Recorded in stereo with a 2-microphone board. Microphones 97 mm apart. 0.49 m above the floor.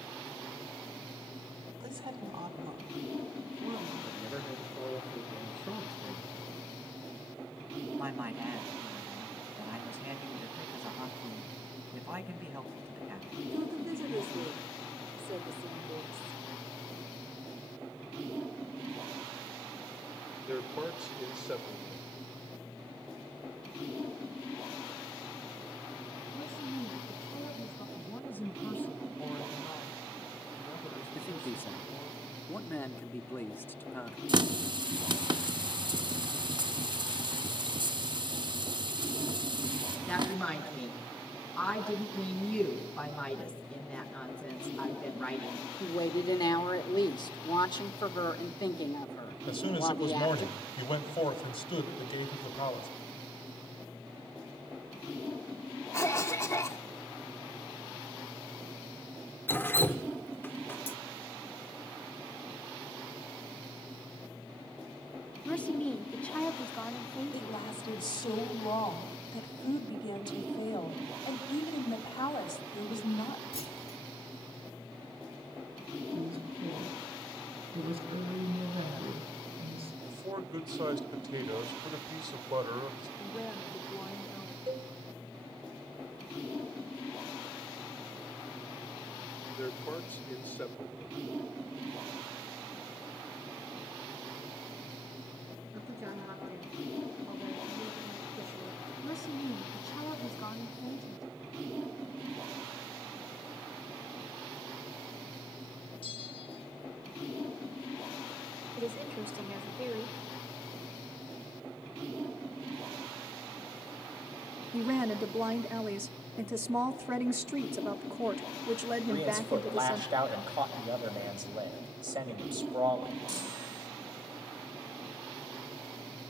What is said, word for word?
Let's have an odd one. Well, I've never heard of foil for the insurance thing. I might add that I was handing the trick as a hot food. If I can be helpful to the captain. Go to the visitors' room, said the same voice. Their parts inseparable. What's the meaning? The toilet is but one is impersonal, or is not. I think these are. One man can be pleased to part with. That reminds me. I didn't mean you by Midas in that nonsense I've been writing. He waited an hour at least, watching for her and thinking of her. As soon as it was morning, he went forth and stood at the gate of the palace. Mercy me, the child was gone and fainted. It lasted so long that food began to fail, and even in the palace there was not. It was poor. It was early November. Four good-sized potatoes, put a piece of butter. Where the blind elf? Their parts inseparable. Listen, the child has gone and fainted. It is interesting as a theory. He ran into blind alleys, into small threading streets about the court, which led him Rian's back into the lashed center. Out and caught the other man's leg, sending him sprawling.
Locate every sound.
1.8 s a woman speaking: 65° right (ahead or behind), 3 m; by 4.0 s 60° right (ahead or behind), 5.5 m
4.0 s a man speaking: centre (ahead or behind), 6 m
8.0 s a man speaking: 25° right (ahead or behind), 3 m
13.5 s a woman speaking: 45° right (ahead or behind), 1.3 m
20.5 s a man speaking: 10° right (ahead or behind), 1.5 m
26.3 s a woman speaking: 35° left (ahead or behind), 5 m
27.9 s a woman speaking: 20° left (ahead or behind), 3 m
31.1 s a man speaking: 20° left (ahead or behind), 0.7 m
34.3 s a running tap: 50° right (ahead or behind), 0.6 m
40.1 s a woman speaking: 10° left (ahead or behind), 5 m
45.8 s a woman speaking: 45° left (ahead or behind), 1.1 m
49.5 s a man speaking: 70° left (ahead or behind), 2 m
55.9 s a cough: 30° left (ahead or behind), 1.0 m
59.5 s dripping: 20° left (ahead or behind), 0.5 m
65.5 s a woman speaking: 15° left (ahead or behind), 0.9 m
67.3 s a woman speaking: 60° left (ahead or behind), 2.5 m
73.5 s a clunk: 75° left (ahead or behind), 1.2 m
76.1 s a woman speaking: 85° right, 5.5 m
80.1 s a man speaking: 55° right (ahead or behind), 1.8 m
83.2 s a woman speaking: 10° left (ahead or behind), 1.7 m
84.7 s a cowbell: 55° right (ahead or behind), 1.5 m
89.6 s a man speaking: 20° left (ahead or behind), 1.1 m
95.7 s a woman speaking: 35° right (ahead or behind), 8 m
99.0 s a woman speaking: 40° left (ahead or behind), 4.5 m
106.0 s a bell: 60° left (ahead or behind), 1.1 m
108.8 s a woman speaking: 20° right (ahead or behind), 2 m
114.7 s a woman speaking: 25° right (ahead or behind), 0.7 m
119.1 s a man speaking: 55° right (ahead or behind), 2.5 m
123.3 s a chime: 50° right (ahead or behind), 2.5 m